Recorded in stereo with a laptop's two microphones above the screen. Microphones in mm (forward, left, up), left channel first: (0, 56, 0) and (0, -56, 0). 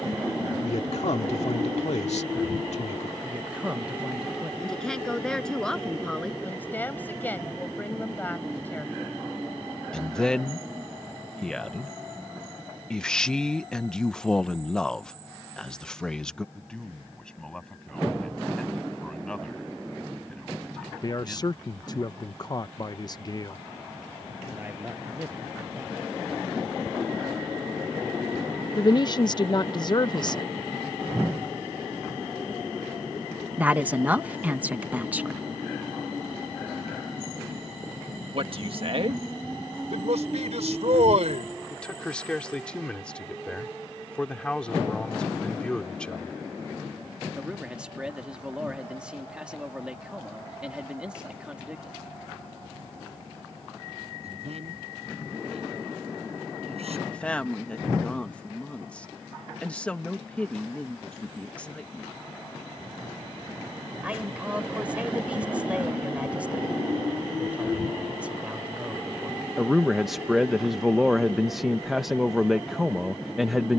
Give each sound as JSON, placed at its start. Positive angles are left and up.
{"t": 0.6, "sound": "a man speaking", "side_deg": 80}
{"t": 3.2, "sound": "a man speaking", "side_deg": -10}
{"t": 4.6, "sound": "a woman speaking", "side_deg": 5}
{"t": 6.4, "sound": "a woman speaking", "side_deg": 15}
{"t": 9.9, "sound": "a man speaking", "side_deg": 5}
{"t": 16.6, "sound": "a man speaking", "side_deg": 10}
{"t": 21.0, "sound": "a man speaking", "side_deg": 35}
{"t": 24.5, "sound": "a man speaking", "side_deg": -20}
{"t": 28.8, "sound": "a woman speaking", "side_deg": 40}
{"t": 33.6, "sound": "a woman speaking", "side_deg": -15}
{"t": 38.3, "sound": "a man speaking", "side_deg": -55}
{"t": 39.9, "sound": "a man speaking", "side_deg": -75}
{"t": 41.7, "sound": "a man speaking", "side_deg": 10}
{"t": 47.4, "sound": "a man speaking", "side_deg": -10}
{"t": 54.2, "sound": "a man speaking", "side_deg": -65}
{"t": 57.1, "sound": "a woman speaking", "side_deg": 10}
{"t": 64.0, "sound": "a man speaking", "side_deg": -10}
{"t": 69.6, "sound": "a man speaking", "side_deg": 0}